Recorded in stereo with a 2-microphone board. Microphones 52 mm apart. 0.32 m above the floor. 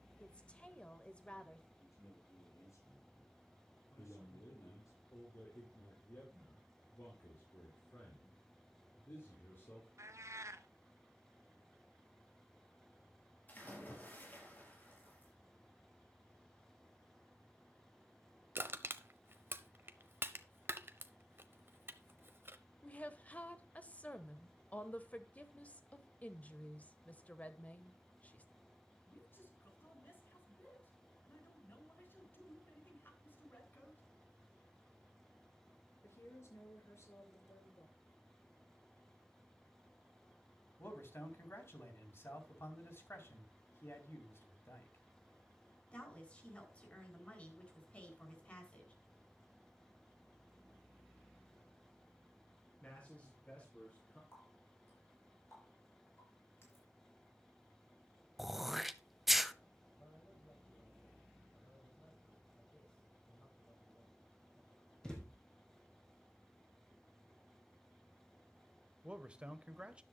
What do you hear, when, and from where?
0.2 s a woman speaking: 20° left (ahead or behind), 1.2 m
1.8 s a man speaking: 80° left, 5.5 m
4.0 s a man speaking: 50° left (ahead or behind), 4 m
10.0 s a cat meowing: 70° right (ahead or behind), 0.7 m
13.5 s a splash: 35° left (ahead or behind), 4 m
18.6 s crushing: 45° right (ahead or behind), 0.8 m
22.8 s a woman speaking: 30° left (ahead or behind), 1.0 m
29.1 s a man speaking: 45° left (ahead or behind), 4 m
36.0 s a woman speaking: 60° left (ahead or behind), 4.5 m
40.8 s a man speaking: 55° left (ahead or behind), 2.5 m
45.9 s a woman speaking: 25° left (ahead or behind), 4 m
52.8 s a man speaking: 25° left (ahead or behind), 5.5 m
54.3 s a running tap: 55° left (ahead or behind), 4.5 m
58.4 s throat clearing: 5° right (ahead or behind), 0.6 m
60.0 s a man speaking: 30° left (ahead or behind), 7.5 m
65.0 s a thud: 15° left (ahead or behind), 3.5 m
69.0 s a man speaking: 20° right (ahead or behind), 1.0 m